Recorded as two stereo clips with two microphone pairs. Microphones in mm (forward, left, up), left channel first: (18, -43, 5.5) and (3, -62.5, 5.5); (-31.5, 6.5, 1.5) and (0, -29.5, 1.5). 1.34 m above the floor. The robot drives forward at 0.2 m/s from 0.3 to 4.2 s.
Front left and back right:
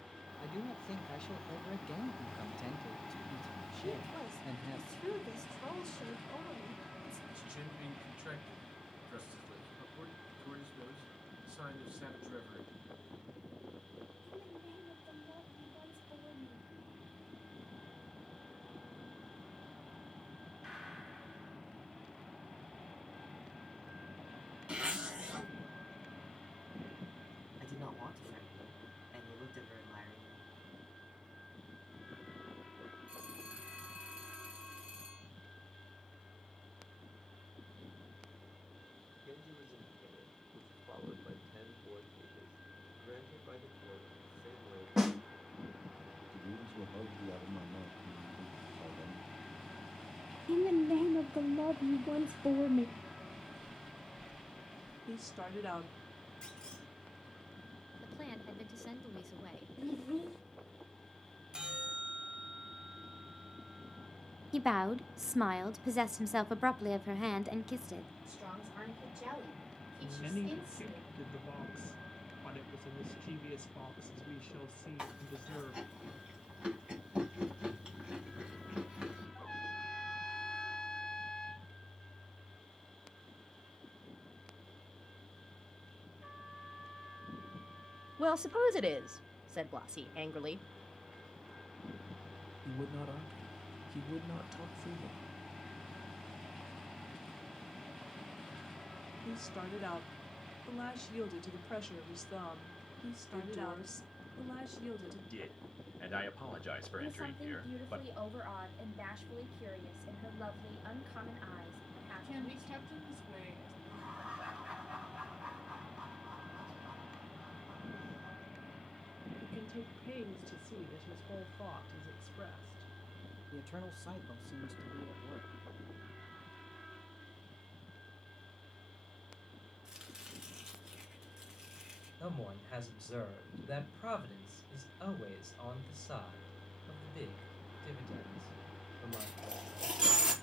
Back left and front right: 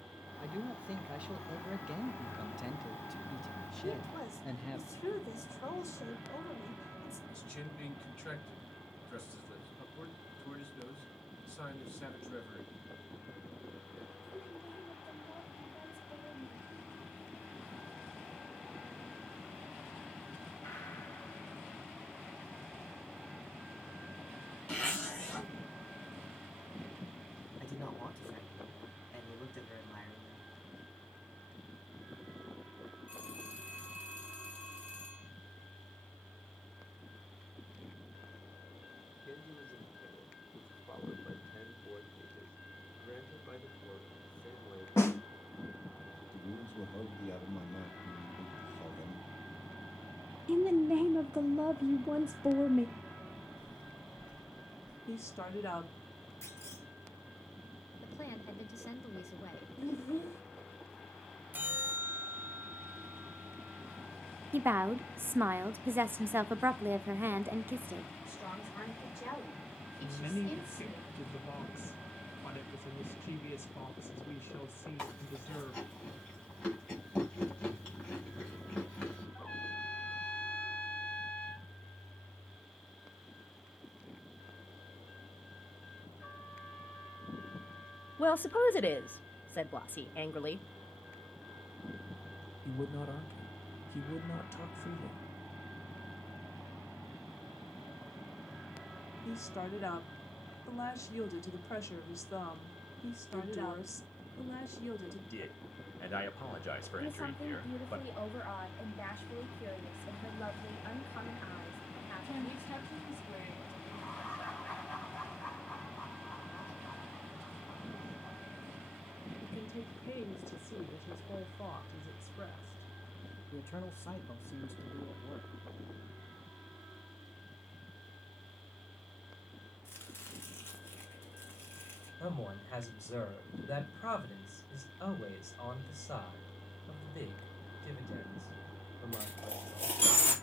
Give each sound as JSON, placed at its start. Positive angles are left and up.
{"t": 0.4, "sound": "a man speaking", "azimuth_deg": 10, "distance_m": 0.8}
{"t": 3.8, "sound": "a woman speaking", "azimuth_deg": 120, "distance_m": 1.6}
{"t": 7.3, "sound": "a man speaking", "azimuth_deg": -160, "distance_m": 6.5}
{"t": 14.2, "sound": "a woman speaking", "azimuth_deg": -165, "distance_m": 6.0}
{"t": 20.6, "sound": "a gunshot", "azimuth_deg": 160, "distance_m": 3.0}
{"t": 24.7, "sound": "a zipper", "azimuth_deg": -165, "distance_m": 6.0}
{"t": 27.6, "sound": "a man speaking", "azimuth_deg": -165, "distance_m": 6.0}
{"t": 33.1, "sound": "a phone ringing", "azimuth_deg": -165, "distance_m": 4.0}
{"t": 39.2, "sound": "a man speaking", "azimuth_deg": -165, "distance_m": 1.9}
{"t": 45.0, "sound": "a snare drum", "azimuth_deg": 160, "distance_m": 1.6}
{"t": 46.3, "sound": "a man speaking", "azimuth_deg": -175, "distance_m": 6.5}
{"t": 50.5, "sound": "a woman speaking", "azimuth_deg": -120, "distance_m": 0.5}
{"t": 53.0, "sound": "footsteps", "azimuth_deg": -165, "distance_m": 6.5}
{"t": 55.1, "sound": "a woman speaking", "azimuth_deg": 150, "distance_m": 1.8}
{"t": 56.4, "sound": "a clunk", "azimuth_deg": 115, "distance_m": 2.0}
{"t": 58.0, "sound": "a woman speaking", "azimuth_deg": 145, "distance_m": 1.1}
{"t": 59.8, "sound": "a child speaking", "azimuth_deg": 150, "distance_m": 1.6}
{"t": 61.5, "sound": "a bell", "azimuth_deg": -80, "distance_m": 0.6}
{"t": 64.5, "sound": "a woman speaking", "azimuth_deg": -60, "distance_m": 0.5}
{"t": 68.2, "sound": "a woman speaking", "azimuth_deg": 180, "distance_m": 5.5}
{"t": 70.0, "sound": "a woman speaking", "azimuth_deg": 100, "distance_m": 1.8}
{"t": 75.0, "sound": "chewing", "azimuth_deg": -165, "distance_m": 5.5}
{"t": 79.3, "sound": "a trumpet", "azimuth_deg": 95, "distance_m": 1.0}
{"t": 86.2, "sound": "a trumpet", "azimuth_deg": -165, "distance_m": 4.5}
{"t": 88.2, "sound": "a woman speaking", "azimuth_deg": -175, "distance_m": 0.6}
{"t": 92.7, "sound": "a man speaking", "azimuth_deg": 165, "distance_m": 1.5}
{"t": 99.2, "sound": "a woman speaking", "azimuth_deg": 125, "distance_m": 1.2}
{"t": 103.0, "sound": "a woman speaking", "azimuth_deg": 150, "distance_m": 2.5}
{"t": 105.3, "sound": "a man speaking", "azimuth_deg": 100, "distance_m": 1.3}
{"t": 107.0, "sound": "a woman speaking", "azimuth_deg": 180, "distance_m": 2.0}
{"t": 112.1, "sound": "a woman speaking", "azimuth_deg": 170, "distance_m": 3.0}
{"t": 113.8, "sound": "laughter", "azimuth_deg": -170, "distance_m": 5.0}
{"t": 119.4, "sound": "a woman speaking", "azimuth_deg": 105, "distance_m": 1.2}
{"t": 123.5, "sound": "a man speaking", "azimuth_deg": 150, "distance_m": 0.8}
{"t": 129.8, "sound": "chopping", "azimuth_deg": 170, "distance_m": 1.9}
{"t": 132.2, "sound": "a man speaking", "azimuth_deg": 115, "distance_m": 2.5}
{"t": 139.1, "sound": "a dropped coin", "azimuth_deg": 175, "distance_m": 3.0}